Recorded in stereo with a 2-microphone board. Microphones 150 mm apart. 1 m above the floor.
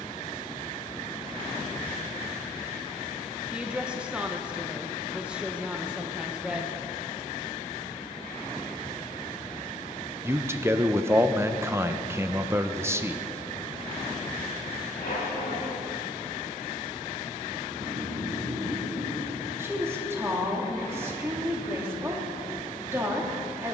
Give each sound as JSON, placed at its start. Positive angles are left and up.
{"t": 3.5, "sound": "a woman speaking", "side_deg": -5, "distance_m": 0.8}
{"t": 10.2, "sound": "a man speaking", "side_deg": -15, "distance_m": 0.5}
{"t": 14.9, "sound": "a squeak", "side_deg": 85, "distance_m": 3.0}
{"t": 17.6, "sound": "snoring", "side_deg": -20, "distance_m": 4.0}
{"t": 19.6, "sound": "a woman speaking", "side_deg": -15, "distance_m": 2.0}